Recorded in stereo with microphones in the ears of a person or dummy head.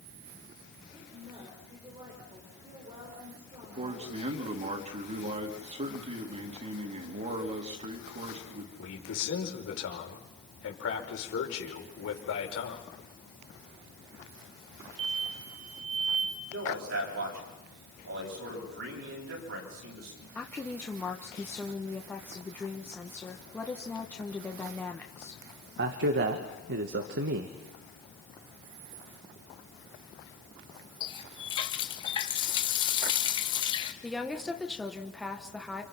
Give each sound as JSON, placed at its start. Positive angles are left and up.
{"t": 0.9, "sound": "a woman speaking", "side_deg": -25, "distance_m": 6.0}
{"t": 3.8, "sound": "a man speaking", "side_deg": -40, "distance_m": 2.5}
{"t": 8.8, "sound": "a man speaking", "side_deg": 85, "distance_m": 5.0}
{"t": 15.0, "sound": "an explosion", "side_deg": -30, "distance_m": 2.5}
{"t": 16.5, "sound": "a man speaking", "side_deg": -85, "distance_m": 8.0}
{"t": 20.4, "sound": "a woman speaking", "side_deg": 10, "distance_m": 1.3}
{"t": 25.8, "sound": "a man speaking", "side_deg": -60, "distance_m": 1.5}
{"t": 31.0, "sound": "a running tap", "side_deg": 30, "distance_m": 1.1}
{"t": 34.0, "sound": "a woman speaking", "side_deg": 0, "distance_m": 1.6}